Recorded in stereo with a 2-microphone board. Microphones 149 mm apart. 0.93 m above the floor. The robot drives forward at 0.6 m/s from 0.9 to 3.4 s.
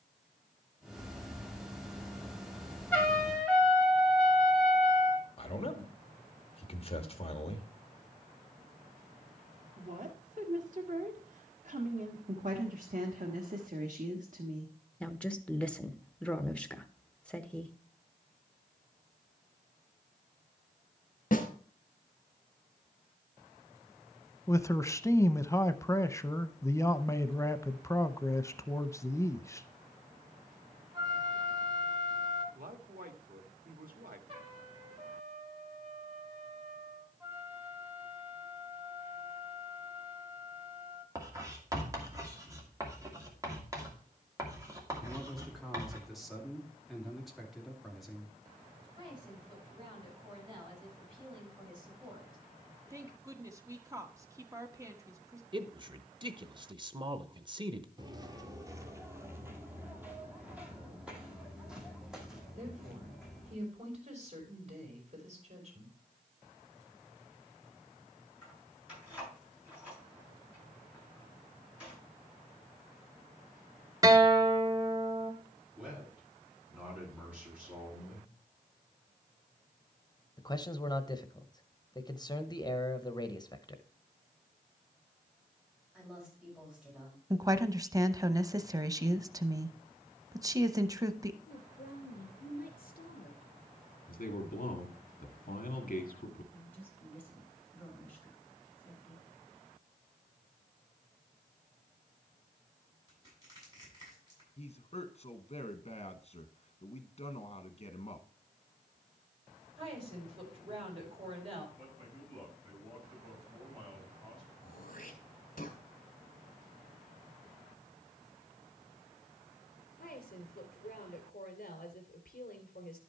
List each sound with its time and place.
2.9 s a trumpet: 10° left (ahead or behind), 3 m
5.4 s a man speaking: 40° left (ahead or behind), 1.5 m
9.8 s a woman speaking: 55° right (ahead or behind), 1.7 m
12.3 s a woman speaking: 60° right (ahead or behind), 1.2 m
15.0 s a woman speaking: 10° left (ahead or behind), 0.9 m
21.3 s a snare drum: 60° left (ahead or behind), 1.6 m
24.5 s a man speaking: 20° left (ahead or behind), 0.6 m
30.9 s a flute: 30° right (ahead or behind), 1.8 m
32.5 s a man speaking: 70° right (ahead or behind), 1.4 m
34.3 s a trumpet: 35° right (ahead or behind), 2.5 m
37.2 s a flute: 10° right (ahead or behind), 0.9 m
41.1 s writing: 20° right (ahead or behind), 2.0 m
45.0 s a man speaking: centre (ahead or behind), 2.5 m
49.0 s a woman speaking: 30° right (ahead or behind), 7 m
52.9 s a woman speaking: 20° right (ahead or behind), 1.3 m
55.5 s a man speaking: 30° right (ahead or behind), 0.7 m
58.0 s footsteps: 30° right (ahead or behind), 1.1 m; by 63.6 s centre (ahead or behind), 3.5 m
62.6 s a woman speaking: 40° right (ahead or behind), 4 m
68.4 s keys jangling: 5° right (ahead or behind), 8.5 m
74.0 s a guitar: 25° right (ahead or behind), 1.1 m
75.8 s a man speaking: 5° right (ahead or behind), 8 m
80.4 s a man speaking: 25° left (ahead or behind), 0.8 m
85.9 s a woman speaking: 5° right (ahead or behind), 5 m
87.3 s a woman speaking: 25° right (ahead or behind), 0.6 m
91.5 s a woman speaking: 75° left (ahead or behind), 2.5 m
94.1 s a man speaking: 70° left (ahead or behind), 2.0 m
96.5 s a woman speaking: 10° left (ahead or behind), 5.5 m
103.1 s crushing: 25° right (ahead or behind), 7.5 m
104.6 s a man speaking: 45° left (ahead or behind), 0.8 m
109.8 s a woman speaking: 35° right (ahead or behind), 5 m
111.8 s a man speaking: 30° right (ahead or behind), 6.5 m
114.6 s throat clearing: 65° left (ahead or behind), 2.5 m
120.0 s a woman speaking: 80° left, 2.5 m